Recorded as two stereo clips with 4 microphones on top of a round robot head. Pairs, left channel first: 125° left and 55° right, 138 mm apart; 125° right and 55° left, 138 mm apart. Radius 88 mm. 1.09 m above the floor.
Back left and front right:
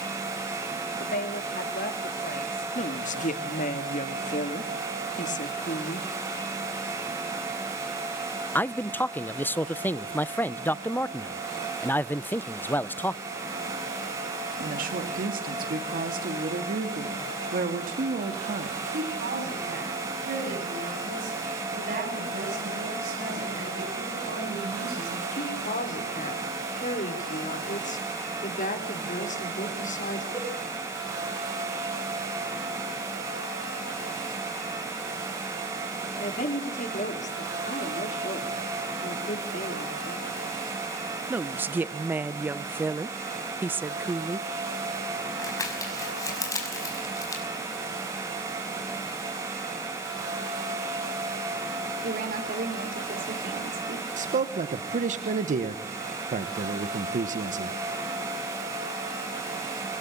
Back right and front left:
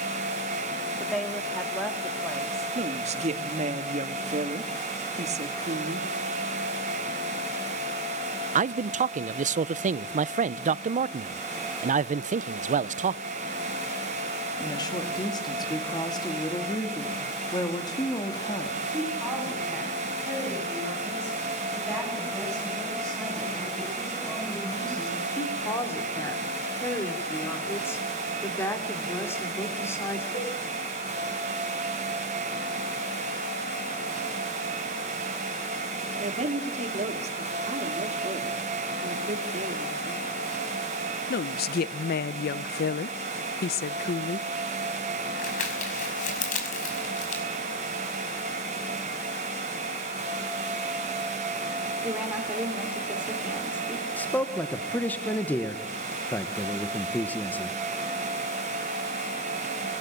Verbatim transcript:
They had left the place. "You ain't getting mad, young fella," he said coolly. "I've been talking of this sort of thing with my friend, Doctor Martin, and I've been thinking as well as talking." In a short distance, we crossed a little river. There were two old huts. It's the back of dress and both besides it. I bet you to take notice. I am much older. I'm a good thing. "No use getting mad, young fella," he said coolly. "Spoke like a British grenadier," cried Billy with enthusiasm.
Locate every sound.
1.0 s a woman speaking: 140° left, 2.5 m
2.8 s a woman speaking: 95° left, 1.6 m
8.6 s a man speaking: 55° left, 0.5 m
14.6 s a woman speaking: 65° right, 2.5 m
18.9 s a woman speaking: 45° right, 10 m
25.3 s a woman speaking: 160° left, 4 m
30.3 s a cowbell: 160° right, 7 m
36.2 s a woman speaking: 90° left, 3 m
41.3 s a woman speaking: 130° right, 0.5 m
45.4 s crumpling: 165° right, 5.5 m
52.0 s a woman speaking: 30° right, 3.5 m
54.2 s a man speaking: 50° right, 1.2 m